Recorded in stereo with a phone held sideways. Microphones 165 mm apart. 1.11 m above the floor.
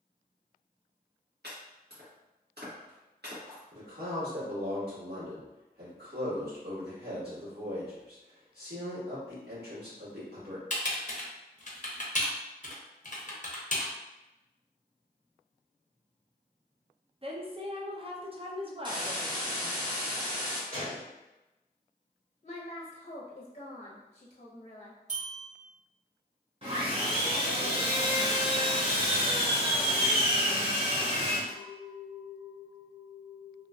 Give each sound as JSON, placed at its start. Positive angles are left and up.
{"t": 1.4, "sound": "chopping", "side_deg": -80, "distance_m": 1.2}
{"t": 3.7, "sound": "a man speaking", "side_deg": -75, "distance_m": 1.5}
{"t": 10.7, "sound": "typing on a keyboard", "side_deg": 50, "distance_m": 0.6}
{"t": 17.2, "sound": "a woman speaking", "side_deg": -35, "distance_m": 0.5}
{"t": 18.9, "sound": "a hiss", "side_deg": -30, "distance_m": 0.7}
{"t": 20.7, "sound": "a gunshot", "side_deg": -60, "distance_m": 1.8}
{"t": 22.4, "sound": "a woman speaking", "side_deg": 45, "distance_m": 0.6}
{"t": 25.1, "sound": "a bell", "side_deg": -45, "distance_m": 1.4}
{"t": 26.6, "sound": "sawing", "side_deg": -35, "distance_m": 1.3}
{"t": 31.5, "sound": "a clink", "side_deg": -70, "distance_m": 1.3}